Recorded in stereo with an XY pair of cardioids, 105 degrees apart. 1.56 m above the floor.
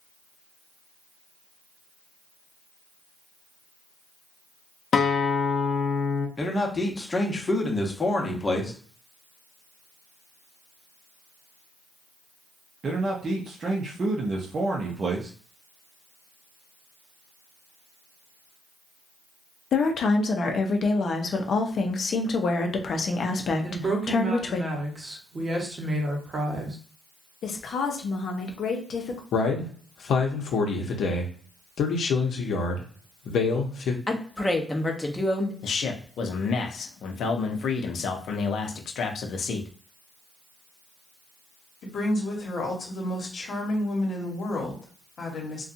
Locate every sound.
4.9 s a guitar: 50° left, 0.6 m
6.4 s a man speaking: 25° left, 0.9 m
12.8 s a man speaking: 40° right, 0.6 m
19.7 s a woman speaking: 50° left, 0.6 m
23.6 s a woman speaking: 30° right, 1.0 m
27.4 s a woman speaking: 60° left, 0.8 m
29.3 s a man speaking: 65° left, 0.8 m
34.1 s a woman speaking: 15° left, 0.7 m
35.6 s a man speaking: 65° left, 0.7 m
41.8 s a woman speaking: 50° left, 1.1 m